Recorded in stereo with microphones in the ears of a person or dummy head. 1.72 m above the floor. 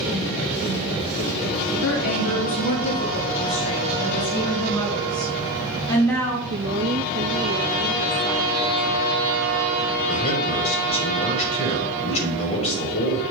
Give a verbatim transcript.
Her anger was more difficult to restrain than was even her mother's. And now, the head nurse is a large camera which envelops the whole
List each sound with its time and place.
1.8 s a woman speaking: 60° left (ahead or behind), 1.1 m; by 6.4 s 10° left (ahead or behind), 3.5 m
6.5 s a woman speaking: 20° right (ahead or behind), 0.5 m
10.1 s a man speaking: 40° left (ahead or behind), 5 m